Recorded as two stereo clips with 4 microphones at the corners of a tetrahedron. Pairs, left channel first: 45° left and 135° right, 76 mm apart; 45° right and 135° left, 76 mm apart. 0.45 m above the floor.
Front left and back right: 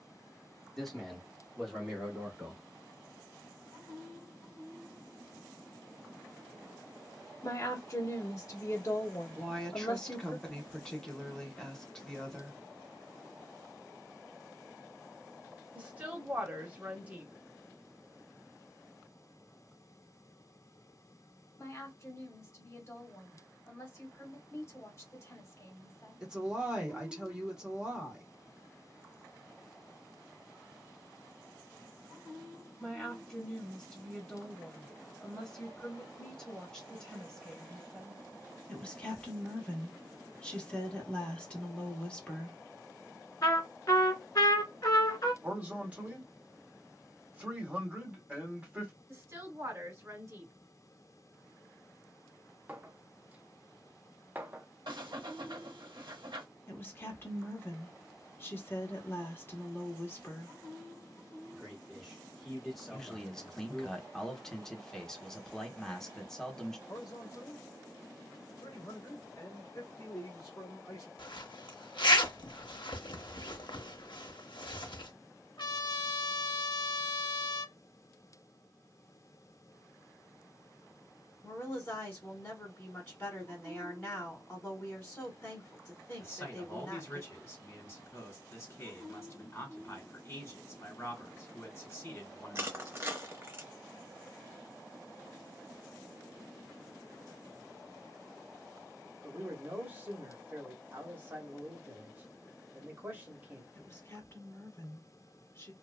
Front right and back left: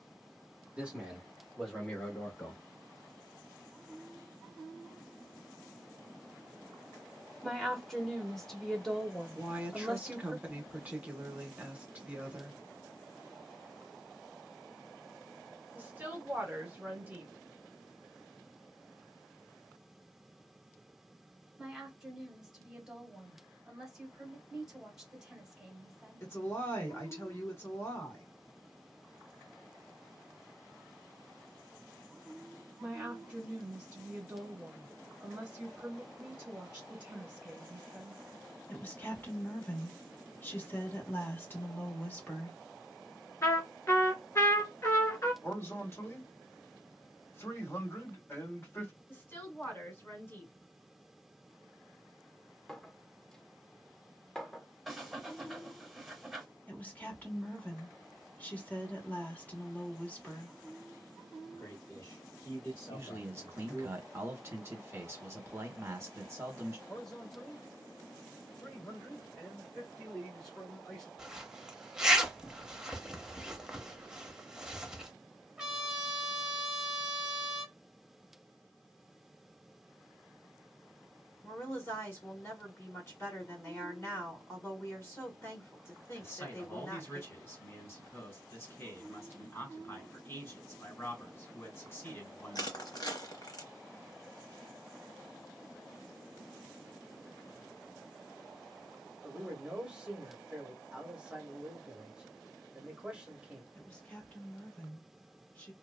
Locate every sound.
0.8 s a man speaking: 120° left, 1.3 m; by 2.6 s 55° right, 1.5 m
7.4 s a woman speaking: 40° left, 0.9 m
9.3 s a woman speaking: 105° left, 0.9 m
15.8 s a woman speaking: 170° left, 1.0 m
21.6 s a woman speaking: 55° left, 1.5 m
26.2 s a woman speaking: 60° right, 1.7 m
32.8 s a woman speaking: 105° left, 1.1 m
38.7 s a woman speaking: 15° right, 1.1 m
43.4 s a trumpet: 5° left, 1.0 m
45.4 s a man speaking: 70° right, 1.6 m
49.1 s a woman speaking: 90° right, 1.6 m
52.7 s a clink: 115° right, 0.6 m
54.9 s breathing: 135° right, 0.9 m
56.7 s a woman speaking: 10° left, 1.1 m
61.5 s a man speaking: 40° right, 0.9 m
62.9 s a man speaking: 120° left, 0.9 m
66.9 s a man speaking: 30° left, 1.2 m
71.2 s a zipper: 55° left, 0.6 m
75.6 s a trumpet: 60° left, 0.8 m
81.4 s a woman speaking: 10° right, 1.7 m
86.2 s a man speaking: straight ahead, 1.8 m
92.5 s crushing: 80° right, 0.8 m
99.2 s a man speaking: 160° right, 1.1 m
103.7 s a woman speaking: 15° left, 1.7 m